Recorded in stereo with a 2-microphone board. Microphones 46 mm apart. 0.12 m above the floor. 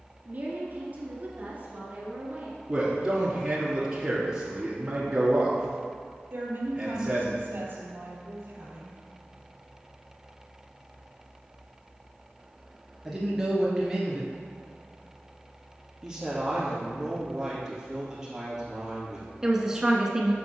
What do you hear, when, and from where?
0.2 s a woman speaking: 40° right (ahead or behind), 1.9 m
2.7 s a man speaking: 20° right (ahead or behind), 1.5 m
6.3 s a woman speaking: 55° right (ahead or behind), 2.0 m
13.1 s a man speaking: 5° right (ahead or behind), 2.5 m
16.0 s a man speaking: 10° right (ahead or behind), 3 m
19.4 s a woman speaking: 15° right (ahead or behind), 1.1 m